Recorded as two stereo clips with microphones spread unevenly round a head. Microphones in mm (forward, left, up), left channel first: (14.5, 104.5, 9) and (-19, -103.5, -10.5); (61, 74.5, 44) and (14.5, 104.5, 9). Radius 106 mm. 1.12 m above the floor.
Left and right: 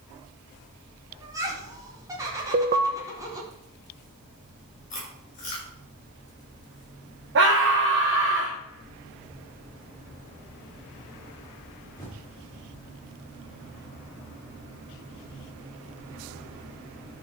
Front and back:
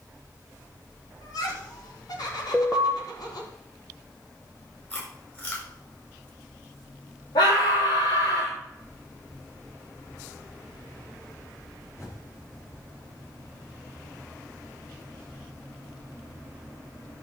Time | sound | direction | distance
1.2 | laughter | 25° right | 4 m
2.5 | an alarm | 140° right | 1.3 m
4.9 | chewing | 25° left | 6.5 m
7.3 | a scream | 65° right | 2.5 m
12.0 | a bird | 5° left | 7 m